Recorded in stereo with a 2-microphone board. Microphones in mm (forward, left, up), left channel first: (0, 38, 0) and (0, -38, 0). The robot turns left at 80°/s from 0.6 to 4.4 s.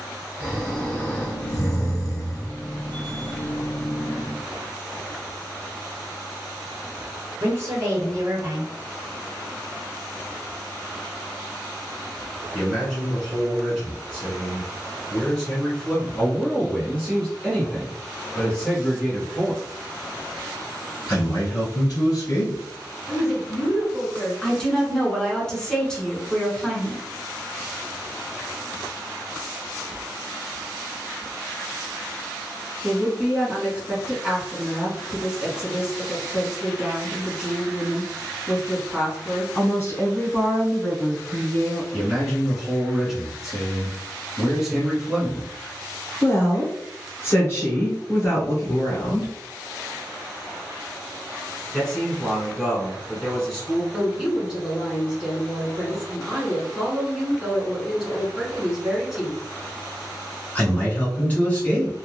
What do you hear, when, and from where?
0.4 s snoring: 160° right, 1.6 m; by 2.5 s 45° left, 1.6 m
7.4 s a woman speaking: 40° right (ahead or behind), 1.8 m
12.5 s a man speaking: centre (ahead or behind), 1.0 m
16.2 s a man speaking: 10° left (ahead or behind), 1.5 m
21.1 s a man speaking: 50° left (ahead or behind), 1.5 m
23.1 s a woman speaking: centre (ahead or behind), 1.9 m
24.4 s a woman speaking: 10° left (ahead or behind), 1.1 m
32.8 s a woman speaking: 10° right (ahead or behind), 1.3 m
39.5 s a woman speaking: 30° left (ahead or behind), 1.2 m
41.9 s a man speaking: 5° right (ahead or behind), 1.3 m
46.2 s a woman speaking: 25° left (ahead or behind), 1.1 m
51.7 s a man speaking: 5° left (ahead or behind), 1.1 m
53.9 s a woman speaking: 10° right (ahead or behind), 1.3 m
60.5 s a man speaking: 20° left (ahead or behind), 1.4 m